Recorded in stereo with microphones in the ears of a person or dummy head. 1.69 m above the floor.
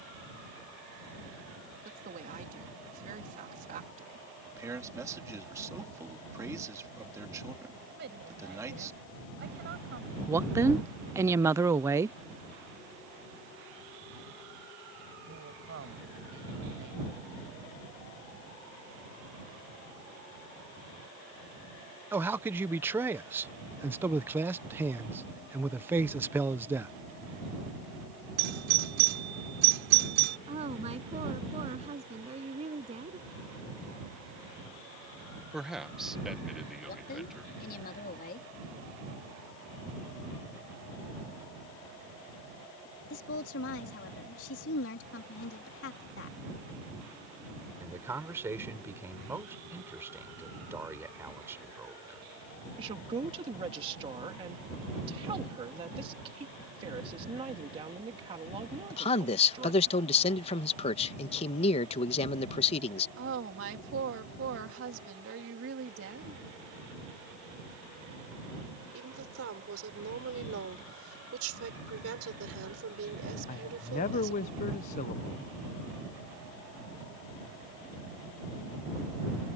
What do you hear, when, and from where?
1.9 s a woman speaking: 40° right (ahead or behind)
4.5 s a man speaking: 20° right (ahead or behind)
7.9 s a woman speaking: 55° right (ahead or behind)
10.3 s a woman speaking: 15° right (ahead or behind)
15.3 s a man speaking: 80° right
22.1 s a man speaking: 10° right (ahead or behind)
28.4 s a doorbell: 60° right (ahead or behind)
30.5 s a woman speaking: 35° right (ahead or behind)
35.5 s a man speaking: centre (ahead or behind)
36.8 s a woman speaking: 55° left (ahead or behind)
43.1 s a woman speaking: 70° left (ahead or behind)
47.8 s a man speaking: 15° right (ahead or behind)
52.8 s a woman speaking: 30° right (ahead or behind)
58.9 s a man speaking: 35° left (ahead or behind)
63.2 s a woman speaking: 70° right (ahead or behind)
68.9 s a woman speaking: 90° right
73.5 s a man speaking: 35° left (ahead or behind)